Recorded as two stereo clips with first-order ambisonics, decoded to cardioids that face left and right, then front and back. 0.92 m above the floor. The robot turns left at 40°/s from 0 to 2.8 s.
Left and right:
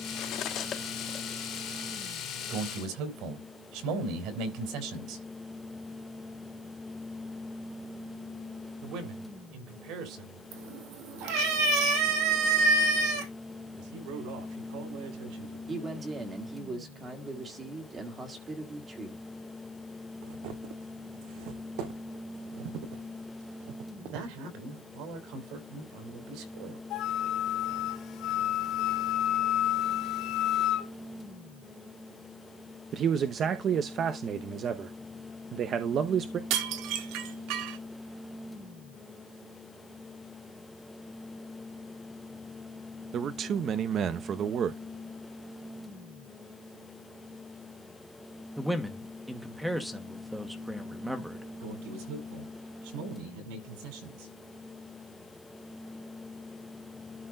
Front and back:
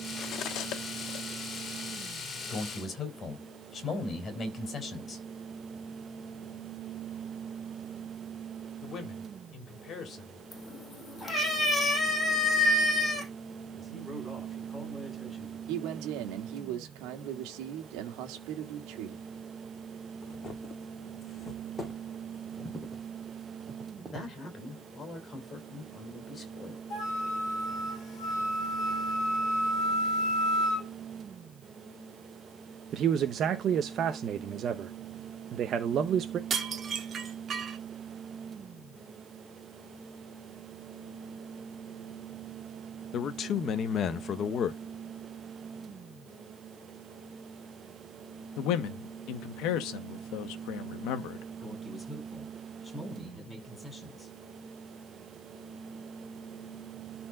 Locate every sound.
0.2 s cutlery clinking: 55° left, 0.8 m; by 1.2 s 15° left, 0.8 m
2.5 s a man speaking: 50° right, 3.5 m; by 5.2 s 60° right, 3.5 m
8.8 s a man speaking: 55° right, 3 m
10.5 s a cat meowing: 70° right, 3 m
13.8 s a man speaking: 85° right, 7.5 m
15.7 s a man speaking: 160° right, 1.8 m
20.2 s footsteps: 65° right, 3.5 m; by 24.3 s 110° right, 2 m
24.0 s a man speaking: 65° right, 3.5 m
26.9 s a flute: 50° left, 2.5 m
32.9 s a man speaking: 135° right, 0.8 m
36.5 s dishes clattering: 115° right, 1.3 m
43.1 s a man speaking: 45° right, 0.9 m
48.6 s a man speaking: 5° right, 1.4 m
51.6 s a man speaking: 80° right, 9 m